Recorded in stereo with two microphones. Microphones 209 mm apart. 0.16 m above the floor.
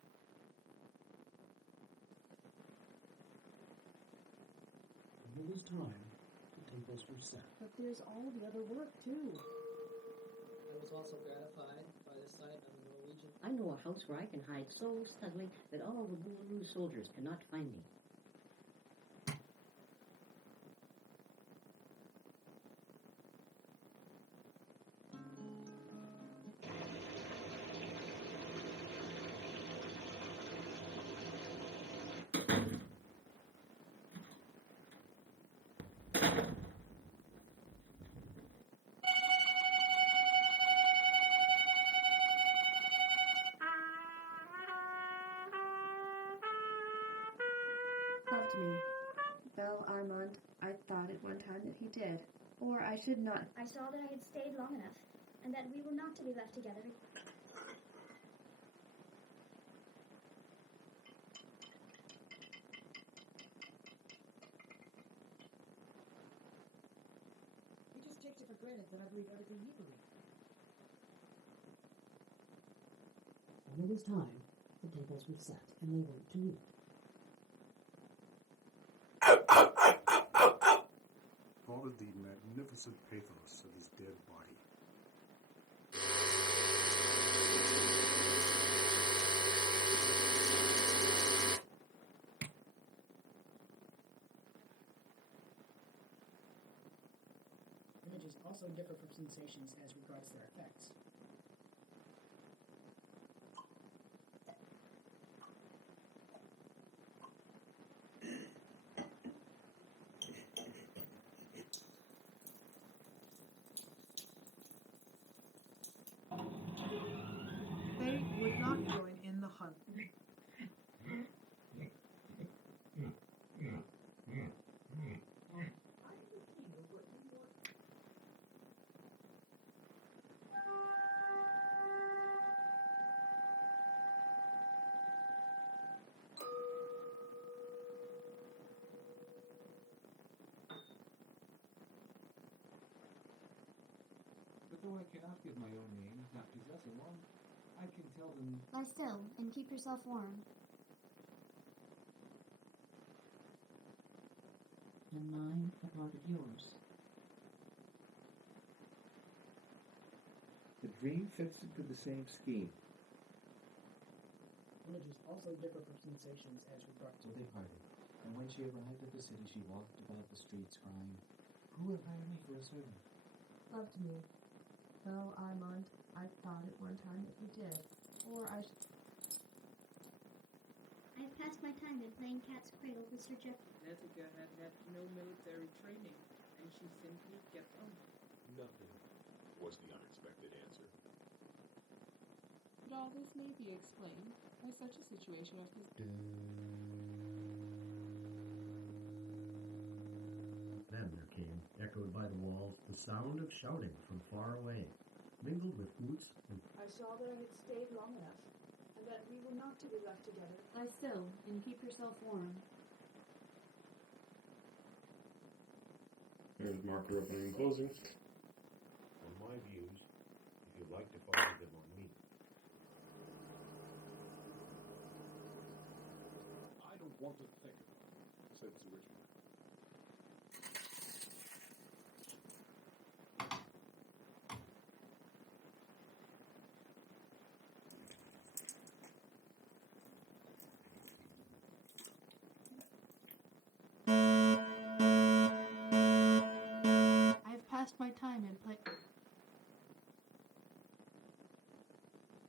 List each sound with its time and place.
5.2 s a man speaking: 55° right (ahead or behind), 2.5 m
7.6 s a woman speaking: 15° right (ahead or behind), 3.5 m
9.3 s a clink: 55° right (ahead or behind), 3.5 m
10.7 s a man speaking: 50° right (ahead or behind), 4.5 m
13.4 s a woman speaking: 5° right (ahead or behind), 3 m
19.3 s tapping: 15° right (ahead or behind), 5.5 m
25.1 s a guitar: 5° left (ahead or behind), 1.6 m
26.6 s boiling: 50° right (ahead or behind), 4.5 m
32.3 s a door slam: 55° right (ahead or behind), 1.4 m
39.0 s a violin: 25° right (ahead or behind), 0.8 m
43.6 s a trumpet: 10° right (ahead or behind), 1.2 m
48.3 s a woman speaking: 40° right (ahead or behind), 1.3 m
53.5 s a woman speaking: 5° right (ahead or behind), 3.5 m
57.0 s dishes clattering: 15° right (ahead or behind), 4.5 m
61.0 s cutlery clinking: 40° right (ahead or behind), 6 m
68.0 s a man speaking: 25° right (ahead or behind), 3 m
73.7 s a man speaking: 30° right (ahead or behind), 3 m
79.2 s a dog barking: centre (ahead or behind), 3 m
81.7 s a man speaking: 15° left (ahead or behind), 1.5 m
85.9 s a drill: 20° left (ahead or behind), 2.5 m
92.4 s tapping: 55° right (ahead or behind), 0.7 m
98.0 s a man speaking: 20° right (ahead or behind), 2.5 m
103.5 s ticking: 45° right (ahead or behind), 5.5 m
108.2 s chopping: 50° right (ahead or behind), 2 m
111.7 s dripping: 50° right (ahead or behind), 5 m
116.3 s a sliding door: 25° right (ahead or behind), 1.3 m
118.0 s a woman speaking: centre (ahead or behind), 1.6 m
119.9 s a squeak: 60° right (ahead or behind), 2 m
126.0 s a woman speaking: 50° right (ahead or behind), 4.5 m
127.6 s a finger snap: 35° right (ahead or behind), 0.9 m
130.5 s a flute: 70° right (ahead or behind), 1.8 m
136.4 s a clink: 45° right (ahead or behind), 4.5 m
140.7 s a piano: 70° right (ahead or behind), 1.4 m
144.7 s a man speaking: 10° right (ahead or behind), 4 m
148.7 s a woman speaking: 20° right (ahead or behind), 1.2 m
155.1 s a woman speaking: 65° right (ahead or behind), 4 m
160.8 s a man speaking: 55° right (ahead or behind), 2.5 m
164.8 s a man speaking: 30° right (ahead or behind), 4 m
167.2 s a man speaking: 20° right (ahead or behind), 6 m
173.7 s a woman speaking: 20° right (ahead or behind), 6.5 m
177.7 s keys jangling: 25° left (ahead or behind), 0.9 m
181.2 s a woman speaking: 35° left (ahead or behind), 1.9 m
183.7 s a woman speaking: centre (ahead or behind), 2.5 m
188.4 s a man speaking: 25° right (ahead or behind), 5 m
192.9 s a woman speaking: 25° right (ahead or behind), 1.0 m
196.0 s singing: 25° right (ahead or behind), 2.5 m
200.9 s a man speaking: 35° right (ahead or behind), 2.5 m
206.8 s a woman speaking: 20° right (ahead or behind), 4.5 m
210.7 s a woman speaking: 25° left (ahead or behind), 1.6 m
216.6 s writing: 40° left (ahead or behind), 2 m
219.2 s a man speaking: 10° right (ahead or behind), 3.5 m
221.3 s a clap: 10° right (ahead or behind), 1.8 m
222.7 s a rattle: 45° right (ahead or behind), 4.5 m
226.8 s a man speaking: 25° right (ahead or behind), 4 m
230.5 s chewing: 45° right (ahead or behind), 6 m
233.4 s a cupboard door: 5° left (ahead or behind), 1.3 m
237.9 s crushing: 10° right (ahead or behind), 3 m
244.1 s a fire alarm: 35° right (ahead or behind), 3.5 m
247.4 s a woman speaking: centre (ahead or behind), 1.5 m
248.8 s a piano: centre (ahead or behind), 1.7 m